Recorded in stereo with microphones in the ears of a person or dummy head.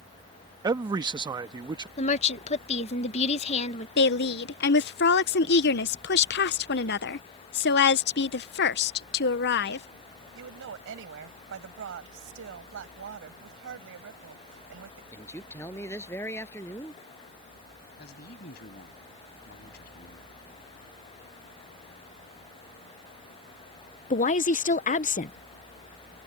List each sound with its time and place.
0.6 s a man speaking: 20° right (ahead or behind)
2.0 s a woman speaking: 35° left (ahead or behind)
4.0 s a woman speaking: 50° left (ahead or behind)
10.3 s a woman speaking: 60° right (ahead or behind)
15.1 s a man speaking: 15° left (ahead or behind)
18.0 s a man speaking: 55° left (ahead or behind)
24.1 s a woman speaking: 35° left (ahead or behind)